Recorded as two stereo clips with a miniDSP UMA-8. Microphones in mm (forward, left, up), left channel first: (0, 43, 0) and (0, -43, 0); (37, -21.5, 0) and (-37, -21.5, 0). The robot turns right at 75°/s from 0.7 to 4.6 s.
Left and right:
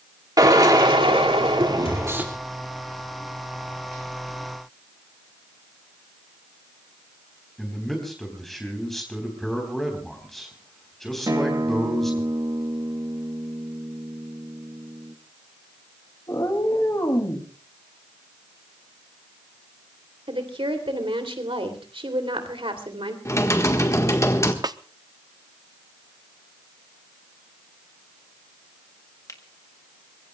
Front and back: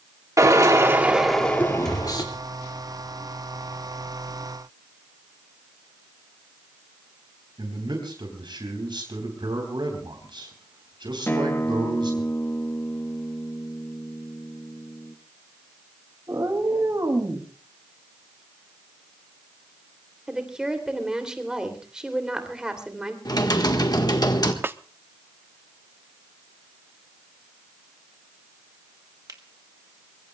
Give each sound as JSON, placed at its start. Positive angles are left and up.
{"t": 0.4, "sound": "a drill", "azimuth_deg": -135, "distance_m": 2.5}
{"t": 1.9, "sound": "a thud", "azimuth_deg": 85, "distance_m": 7.5}
{"t": 7.6, "sound": "a man speaking", "azimuth_deg": 175, "distance_m": 3.5}
{"t": 11.3, "sound": "a guitar", "azimuth_deg": -55, "distance_m": 1.0}
{"t": 16.3, "sound": "a cat meowing", "azimuth_deg": 140, "distance_m": 3.0}
{"t": 20.3, "sound": "a woman speaking", "azimuth_deg": -100, "distance_m": 3.0}
{"t": 23.2, "sound": "typing on a keyboard", "azimuth_deg": 30, "distance_m": 1.6}
{"t": 24.6, "sound": "a snare drum", "azimuth_deg": -125, "distance_m": 0.6}
{"t": 29.3, "sound": "a finger snap", "azimuth_deg": 145, "distance_m": 1.8}